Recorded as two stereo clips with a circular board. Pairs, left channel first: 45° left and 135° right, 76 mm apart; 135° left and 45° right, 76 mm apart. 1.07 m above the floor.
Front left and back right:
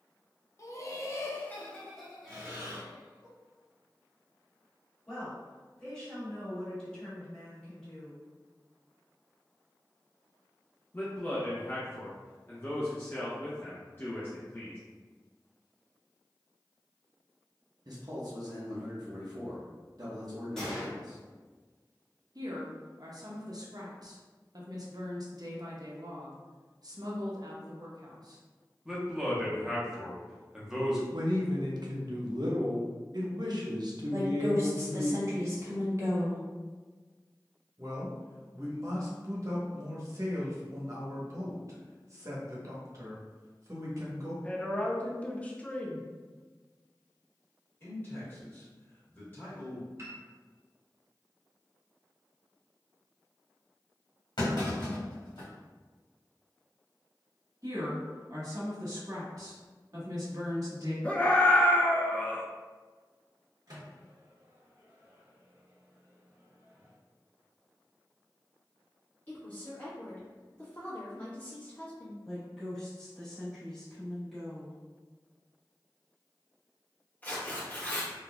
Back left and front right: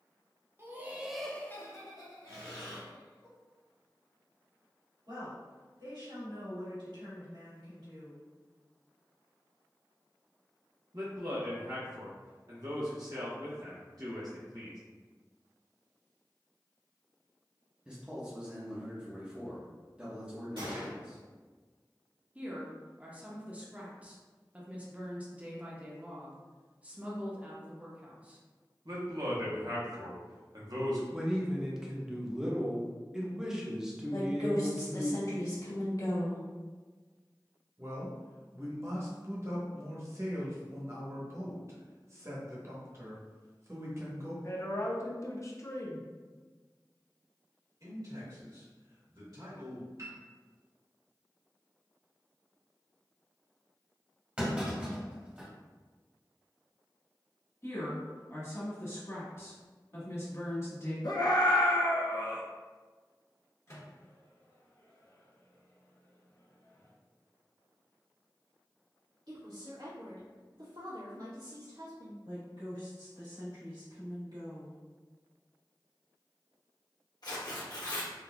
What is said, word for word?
Well, they shall know what a determined man can do. Let Blood and Hagthorpe, and those who sailed with them, do as they please. His pulse was in one hundred forty-four, double its ordinary pulse. Here are some of the scraps of Miss Burns' day-by-day log, smuggled out of the workhouse. Let Blood and Hagthorpe, and those when even it can do little, it wishes to like be ghosts the centuries come and go. Well, we must put up more sails on our boat, said the doctor, so we can go header out into the stream. In Texas, the title Here are some of the scraps of Miss Burns' day. It was Sir Edward, the father of my deceased husband. Like ghosts, the centuries come and go.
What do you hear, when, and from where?
0.6 s laughter: 5° left, 0.7 m; by 3.3 s 145° left, 1.4 m
2.3 s breathing: 90° right, 0.9 m
5.1 s a woman speaking: 35° right, 1.9 m
10.9 s a man speaking: 15° right, 0.8 m
17.9 s a man speaking: 120° right, 0.7 m
20.6 s a gunshot: 40° right, 1.8 m
22.4 s a woman speaking: 115° right, 0.7 m
28.9 s a man speaking: 55° right, 0.9 m
31.1 s a man speaking: 125° right, 0.7 m
34.1 s a woman speaking: 175° left, 1.3 m
37.8 s a man speaking: 95° right, 1.0 m
44.4 s a woman speaking: 110° left, 0.5 m
47.8 s a man speaking: 20° right, 2.0 m
50.0 s a piano: 90° right, 0.7 m
54.4 s a clunk: 30° left, 1.4 m
57.6 s a woman speaking: 170° right, 1.4 m
61.0 s a scream: 115° left, 0.7 m
63.7 s a microwave: 175° right, 1.0 m
69.3 s a woman speaking: 25° right, 1.5 m
72.2 s a woman speaking: 40° right, 2.0 m
77.2 s tearing paper: 110° left, 1.0 m